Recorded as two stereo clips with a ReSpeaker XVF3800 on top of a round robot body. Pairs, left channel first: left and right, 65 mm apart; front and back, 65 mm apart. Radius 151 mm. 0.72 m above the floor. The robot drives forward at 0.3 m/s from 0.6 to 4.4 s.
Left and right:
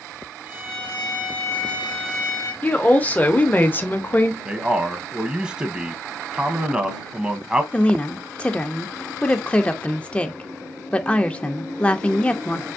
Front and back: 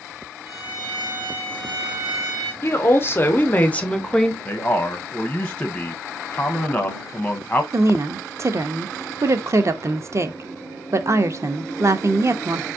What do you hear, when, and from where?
0.5 s a violin: 105° left, 0.6 m; by 2.5 s 150° left, 0.9 m
2.6 s a woman speaking: 25° left, 0.9 m; by 4.3 s 80° left, 0.7 m
4.5 s a man speaking: 35° right, 0.8 m
7.7 s a woman speaking: 155° left, 0.5 m